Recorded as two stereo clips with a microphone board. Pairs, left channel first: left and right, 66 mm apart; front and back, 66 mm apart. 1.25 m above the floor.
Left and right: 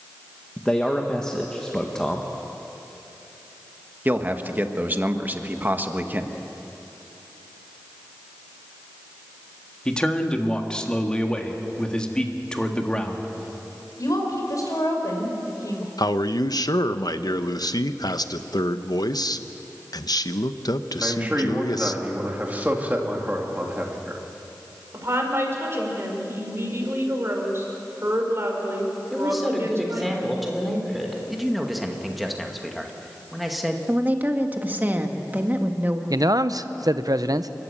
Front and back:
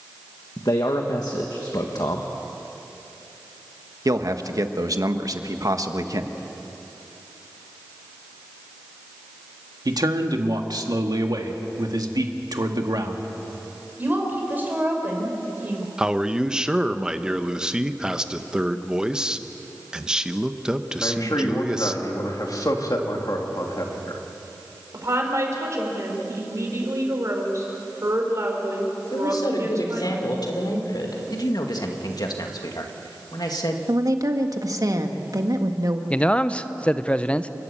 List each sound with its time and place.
0.6 s a man speaking: 10° left, 1.3 m
4.0 s a man speaking: 150° right, 1.2 m
9.8 s a man speaking: 165° left, 1.7 m
14.0 s a woman speaking: 120° left, 5 m
16.0 s a man speaking: 100° left, 0.8 m
21.0 s a man speaking: 25° right, 3 m
24.9 s a woman speaking: 140° right, 4.5 m
29.1 s a woman speaking: straight ahead, 3.5 m
31.3 s a man speaking: straight ahead, 2 m
33.9 s a woman speaking: 150° right, 1.5 m
36.1 s a man speaking: 70° right, 0.7 m